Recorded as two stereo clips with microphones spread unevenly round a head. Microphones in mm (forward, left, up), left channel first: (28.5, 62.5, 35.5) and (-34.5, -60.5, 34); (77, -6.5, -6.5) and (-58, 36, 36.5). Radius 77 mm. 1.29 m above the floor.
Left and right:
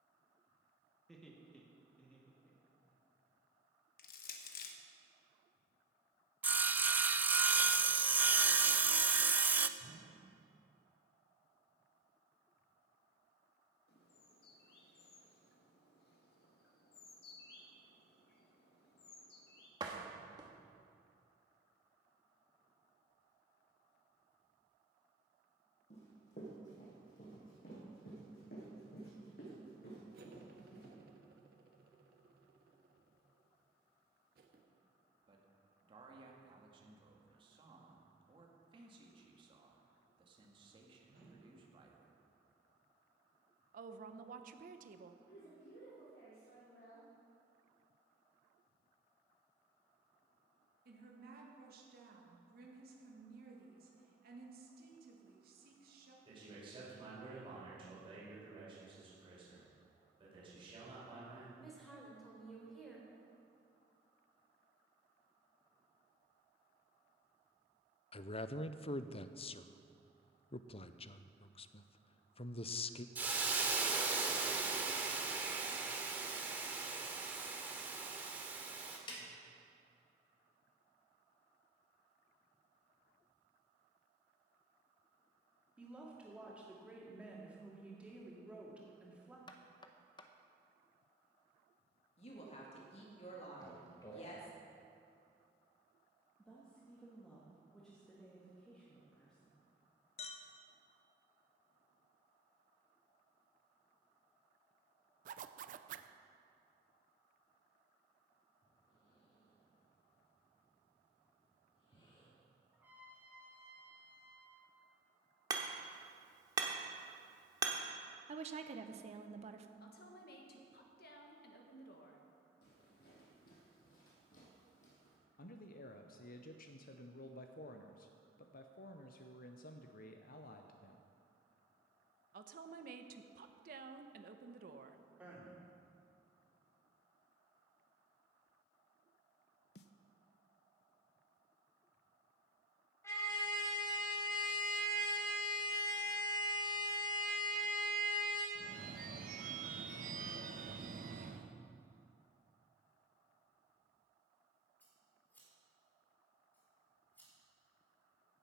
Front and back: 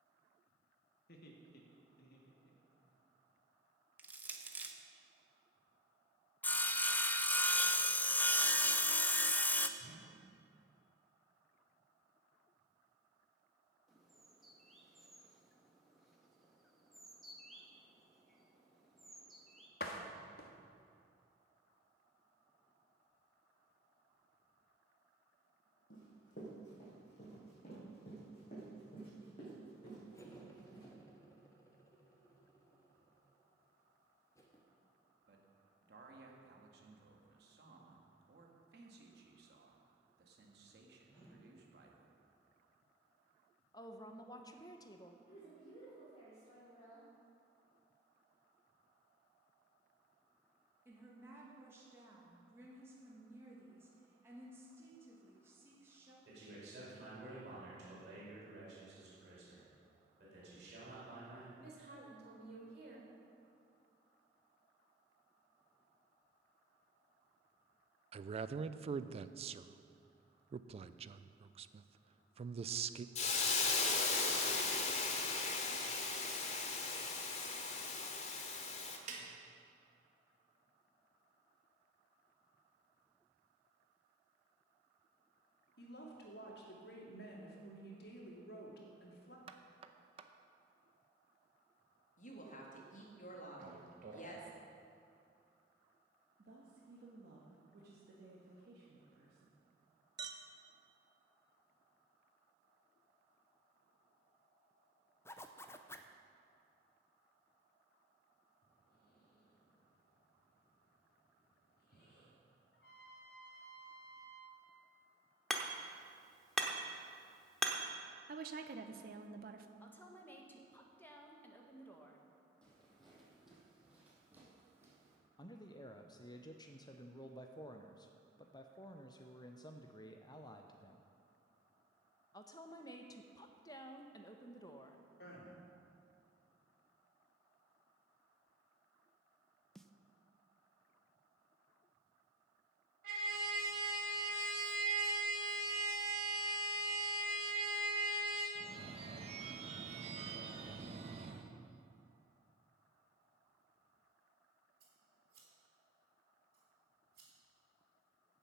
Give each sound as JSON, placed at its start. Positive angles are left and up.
{"t": 1.1, "sound": "laughter", "azimuth_deg": -25, "distance_m": 1.3}
{"t": 4.0, "sound": "crushing", "azimuth_deg": 85, "distance_m": 1.0}
{"t": 6.4, "sound": "sawing", "azimuth_deg": -50, "distance_m": 0.5}
{"t": 9.8, "sound": "a whoosh", "azimuth_deg": -70, "distance_m": 2.0}
{"t": 13.9, "sound": "a bird", "azimuth_deg": 75, "distance_m": 1.5}
{"t": 19.8, "sound": "a door slam", "azimuth_deg": -55, "distance_m": 1.2}
{"t": 25.9, "sound": "running footsteps", "azimuth_deg": 20, "distance_m": 3.5}
{"t": 30.1, "sound": "cutlery clinking", "azimuth_deg": -95, "distance_m": 1.2}
{"t": 35.3, "sound": "a man speaking", "azimuth_deg": -175, "distance_m": 1.9}
{"t": 41.1, "sound": "a whoosh", "azimuth_deg": -100, "distance_m": 5.0}
{"t": 43.7, "sound": "a woman speaking", "azimuth_deg": -85, "distance_m": 0.8}
{"t": 45.3, "sound": "a woman speaking", "azimuth_deg": 35, "distance_m": 3.5}
{"t": 50.9, "sound": "a woman speaking", "azimuth_deg": -120, "distance_m": 2.0}
{"t": 56.2, "sound": "a man speaking", "azimuth_deg": -175, "distance_m": 5.0}
{"t": 61.6, "sound": "a woman speaking", "azimuth_deg": 150, "distance_m": 4.0}
{"t": 68.1, "sound": "a man speaking", "azimuth_deg": 105, "distance_m": 0.5}
{"t": 73.2, "sound": "a hiss", "azimuth_deg": -50, "distance_m": 1.0}
{"t": 79.1, "sound": "a snare drum", "azimuth_deg": 120, "distance_m": 2.0}
{"t": 85.8, "sound": "a woman speaking", "azimuth_deg": -35, "distance_m": 2.5}
{"t": 89.5, "sound": "knocking", "azimuth_deg": 120, "distance_m": 0.7}
{"t": 92.2, "sound": "a woman speaking", "azimuth_deg": 15, "distance_m": 2.0}
{"t": 93.6, "sound": "a man speaking", "azimuth_deg": 130, "distance_m": 1.1}
{"t": 96.4, "sound": "a woman speaking", "azimuth_deg": 150, "distance_m": 1.8}
{"t": 100.2, "sound": "a clink", "azimuth_deg": 105, "distance_m": 0.8}
{"t": 105.2, "sound": "a zipper", "azimuth_deg": -90, "distance_m": 0.5}
{"t": 108.6, "sound": "breathing", "azimuth_deg": 10, "distance_m": 4.0}
{"t": 112.7, "sound": "a trumpet", "azimuth_deg": -40, "distance_m": 2.5}
{"t": 115.5, "sound": "hammering", "azimuth_deg": -145, "distance_m": 0.9}
{"t": 118.3, "sound": "a woman speaking", "azimuth_deg": -160, "distance_m": 1.0}
{"t": 119.8, "sound": "a woman speaking", "azimuth_deg": 55, "distance_m": 1.6}
{"t": 122.6, "sound": "footsteps", "azimuth_deg": 75, "distance_m": 3.0}
{"t": 125.4, "sound": "a man speaking", "azimuth_deg": 40, "distance_m": 0.6}
{"t": 132.3, "sound": "a woman speaking", "azimuth_deg": -90, "distance_m": 0.9}
{"t": 135.2, "sound": "a man speaking", "azimuth_deg": -40, "distance_m": 3.0}
{"t": 139.8, "sound": "a snare drum", "azimuth_deg": 75, "distance_m": 0.5}
{"t": 143.0, "sound": "a trumpet", "azimuth_deg": 135, "distance_m": 4.0}
{"t": 148.6, "sound": "a phone ringing", "azimuth_deg": -150, "distance_m": 0.8}
{"t": 154.8, "sound": "scissors", "azimuth_deg": 140, "distance_m": 3.5}